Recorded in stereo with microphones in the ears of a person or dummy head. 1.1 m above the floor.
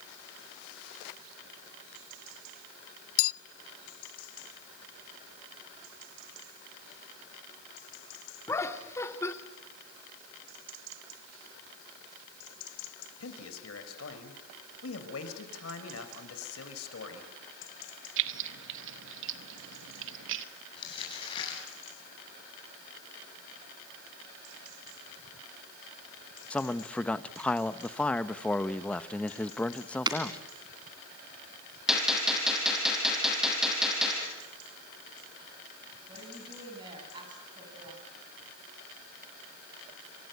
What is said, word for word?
Pentheus here exclaimed, "We have wasted time enough on this silly story." Someone forgot to pile up the fire before we left, and it has burnt itself out.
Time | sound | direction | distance
3.2 | a bell | 45° left (ahead or behind) | 0.7 m
8.5 | laughter | 25° left (ahead or behind) | 2.5 m
13.2 | a man speaking | 80° left | 4.5 m
18.2 | keys jangling | 80° right | 1.0 m
20.8 | crumpling | 20° left (ahead or behind) | 9.5 m
26.5 | a man speaking | 15° left (ahead or behind) | 1.0 m
30.1 | breaking glass | 10° right (ahead or behind) | 2 m
31.9 | a gunshot | 10° right (ahead or behind) | 7 m
36.1 | a woman speaking | 35° right (ahead or behind) | 7.5 m